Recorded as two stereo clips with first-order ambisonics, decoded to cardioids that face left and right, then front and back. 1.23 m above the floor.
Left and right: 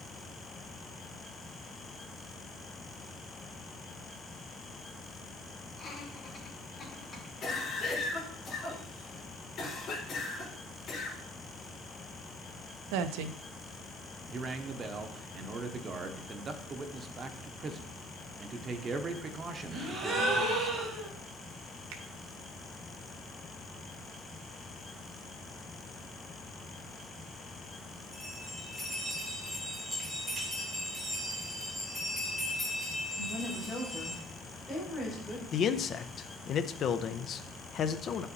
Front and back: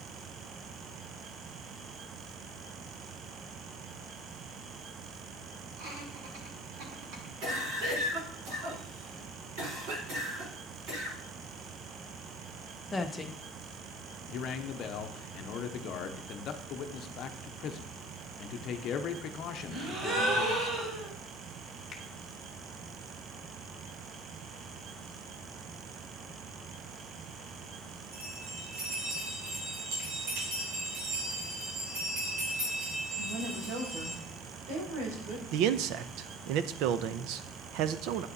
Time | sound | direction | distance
5.8 | laughter | 165° left | 4.5 m
7.4 | a cough | 150° left | 4.5 m
12.9 | a woman speaking | 80° right | 0.6 m
14.3 | a man speaking | 30° right | 0.8 m
19.7 | a gasp | 135° right | 1.3 m
21.9 | a finger snap | 70° right | 1.2 m
28.1 | a bell | 175° right | 5.5 m
33.2 | a woman speaking | 175° left | 5.5 m
35.5 | a man speaking | 150° left | 0.6 m